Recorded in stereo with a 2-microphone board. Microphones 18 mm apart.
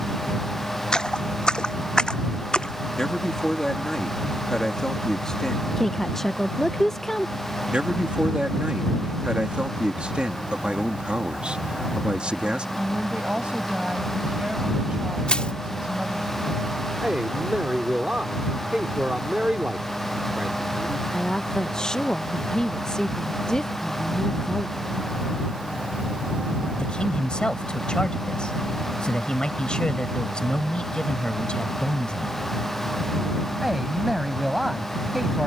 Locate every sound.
0.9 s footsteps: 45° left (ahead or behind); by 2.7 s 55° left (ahead or behind)
3.0 s a man speaking: 30° left (ahead or behind)
5.8 s a woman speaking: 25° left (ahead or behind)
7.7 s a man speaking: 75° right (ahead or behind)
12.8 s a woman speaking: 70° right (ahead or behind)
15.3 s crushing: 70° left (ahead or behind)
17.0 s a man speaking: 60° right (ahead or behind)
21.1 s a woman speaking: 45° left (ahead or behind)
26.8 s a man speaking: 50° left (ahead or behind)
33.6 s a man speaking: 15° right (ahead or behind)